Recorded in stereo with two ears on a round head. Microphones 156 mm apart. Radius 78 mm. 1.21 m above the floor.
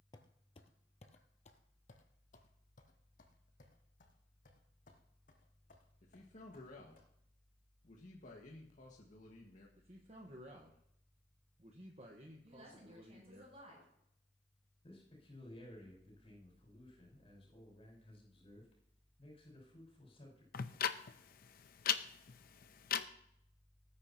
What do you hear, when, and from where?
0.1 s footsteps: 25° left (ahead or behind), 1.3 m; by 7.0 s 50° left (ahead or behind), 4.5 m
6.0 s a man speaking: 45° left (ahead or behind), 1.7 m
9.8 s a man speaking: 35° right (ahead or behind), 1.3 m
12.4 s a woman speaking: 35° right (ahead or behind), 8 m
14.8 s a man speaking: 35° left (ahead or behind), 6 m
20.5 s ticking: 55° left (ahead or behind), 0.7 m